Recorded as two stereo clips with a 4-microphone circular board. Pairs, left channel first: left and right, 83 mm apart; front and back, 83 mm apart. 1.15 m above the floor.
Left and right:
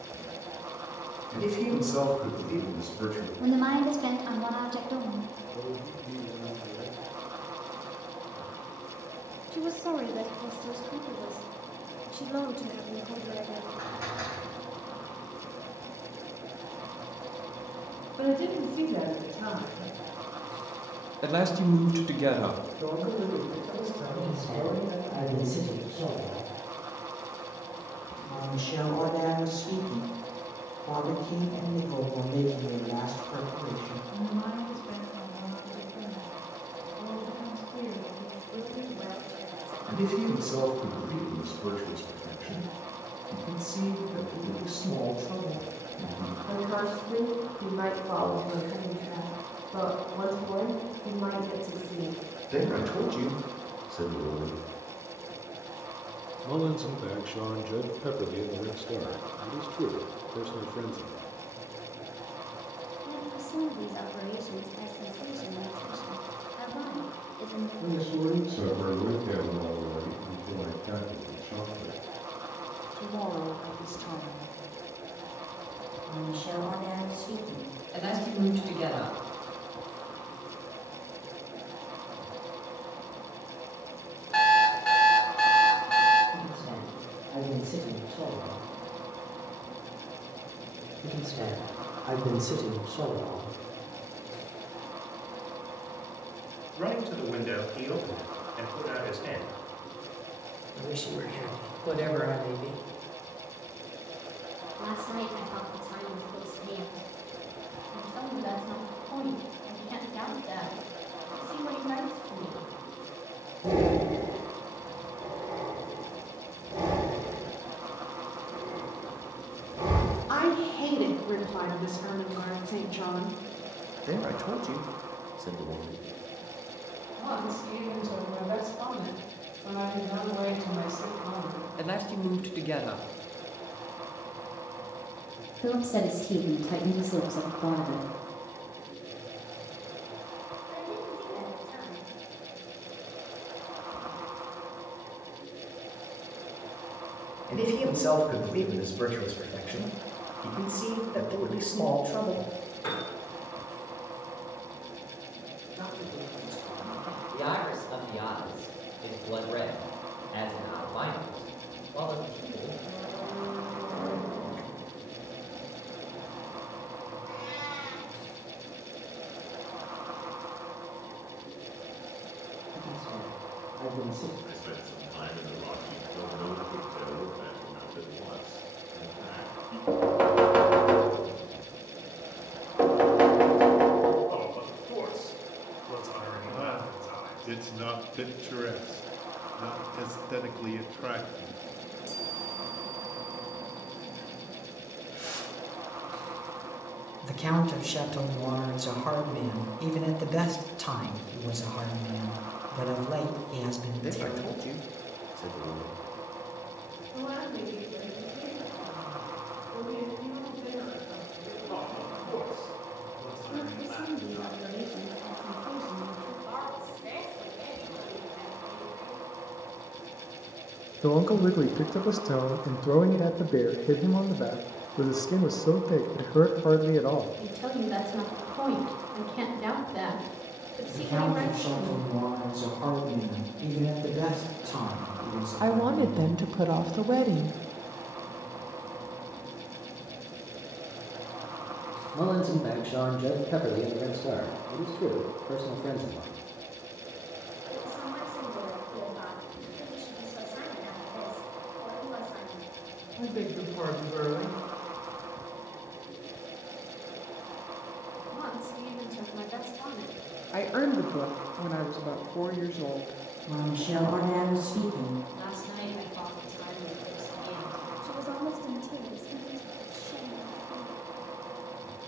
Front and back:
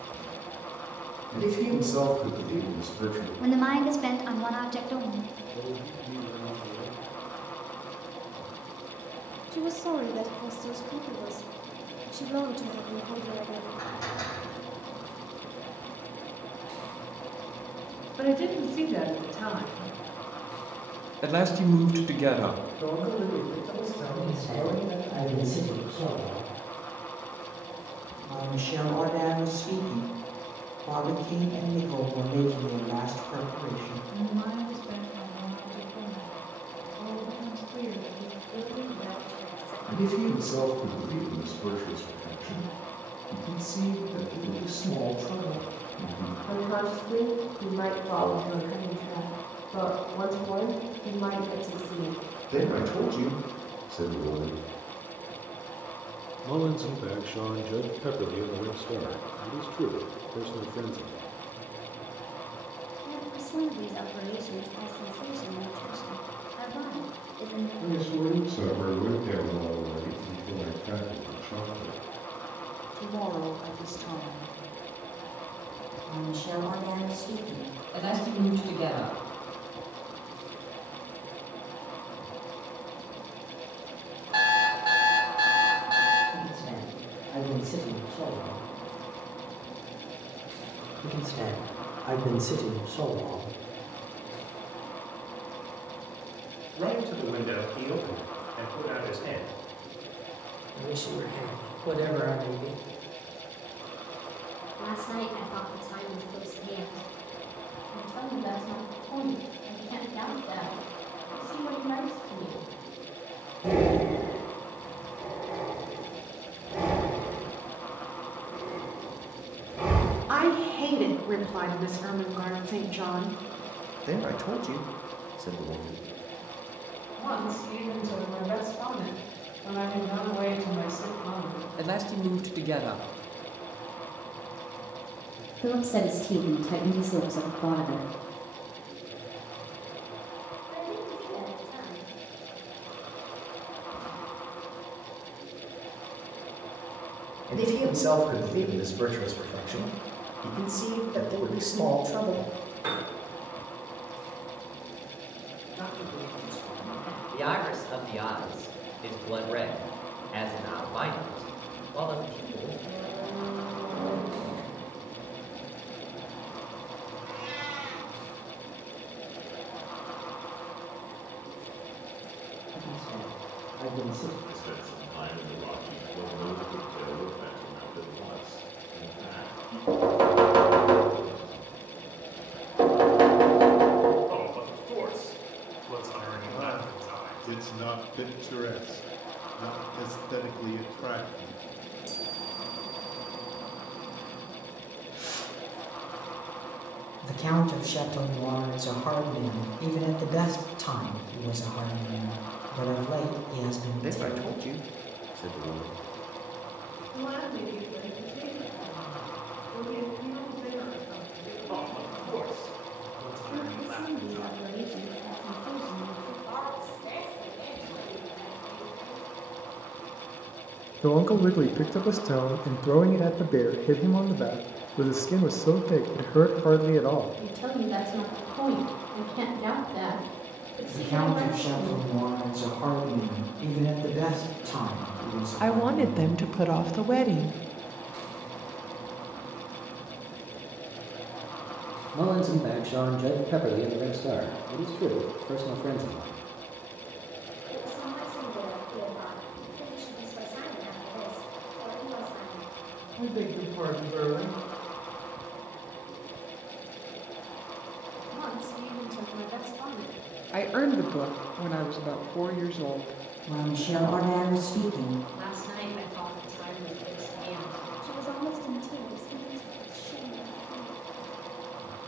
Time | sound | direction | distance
1.3 | a man speaking | straight behind | 3 m
3.4 | a woman speaking | 85° right | 0.8 m
5.5 | a man speaking | 5° left | 1.6 m
9.5 | a woman speaking | 160° right | 0.7 m
13.8 | dishes clattering | 40° right | 2 m
18.2 | a woman speaking | 85° right | 1.3 m
21.2 | a man speaking | 130° right | 0.7 m
22.8 | a man speaking | 55° right | 2.5 m
24.1 | a man speaking | 135° right | 3.5 m
28.3 | a woman speaking | 125° left | 1.7 m
34.1 | a woman speaking | 145° left | 1.5 m
38.5 | a woman speaking | 45° right | 1.3 m
39.9 | a man speaking | 10° right | 2.5 m
46.5 | a woman speaking | 35° right | 3 m
52.5 | a man speaking | 175° right | 2.5 m
56.4 | a man speaking | 140° right | 0.6 m
63.0 | a woman speaking | 45° left | 0.9 m
67.8 | a man speaking | 95° right | 1.3 m
73.0 | a woman speaking | 40° left | 0.8 m
76.1 | a woman speaking | 160° right | 1.8 m
77.9 | a man speaking | straight behind | 3.5 m
84.3 | an alarm clock | 170° left | 1.2 m
86.3 | a man speaking | 90° right | 1.3 m
91.0 | a man speaking | 125° right | 1.1 m
96.8 | a man speaking | 175° right | 1.8 m
100.8 | a man speaking | 170° left | 1.4 m
104.8 | a woman speaking | 40° right | 1.3 m
107.9 | a woman speaking | 20° left | 3 m
113.6 | breathing | 105° right | 1.4 m
120.3 | a woman speaking | 115° left | 1.3 m
124.1 | a man speaking | 135° right | 0.7 m
127.2 | a woman speaking | 60° right | 3 m
131.8 | a man speaking | 150° left | 0.6 m
135.6 | a woman speaking | 55° left | 0.8 m
140.7 | a woman speaking | 170° left | 3.5 m
147.5 | a man speaking | 160° left | 1.3 m
152.8 | a piano | 135° left | 1.8 m
155.8 | a man speaking | 70° right | 1.5 m
157.3 | a man speaking | 85° left | 1.4 m
162.9 | a squeak | 170° left | 0.7 m
167.3 | a cat meowing | 115° left | 2.0 m
172.8 | a man speaking | 135° right | 1.0 m
174.4 | a man speaking | 165° right | 3.5 m
179.9 | knocking | 160° right | 1.1 m
184.3 | a man speaking | 125° left | 1.4 m
186.5 | a man speaking | 15° right | 0.7 m
191.8 | a chime | 155° right | 3 m
195.1 | a whoosh | 30° left | 1.9 m
197.2 | a man speaking | 5° right | 1.1 m
204.0 | a man speaking | 125° left | 0.7 m
207.1 | a woman speaking | 45° right | 2.5 m
211.7 | a man speaking | 115° left | 1.0 m
213.5 | a woman speaking | 175° right | 0.8 m
216.4 | a woman speaking | 30° right | 3 m
221.0 | a man speaking | 50° left | 0.5 m
227.4 | a woman speaking | 170° right | 1.8 m
230.9 | a man speaking | 125° right | 1.1 m
235.6 | a woman speaking | 80° right | 0.5 m
242.1 | a man speaking | 145° left | 0.7 m
247.7 | a woman speaking | 170° left | 2.5 m
253.2 | a man speaking | 150° left | 1.5 m
258.3 | a woman speaking | 145° left | 1.4 m
260.5 | a woman speaking | 70° left | 0.6 m
263.5 | a woman speaking | 20° right | 2.5 m
265.4 | a woman speaking | 110° left | 2 m
268.0 | a woman speaking | 40° right | 1.0 m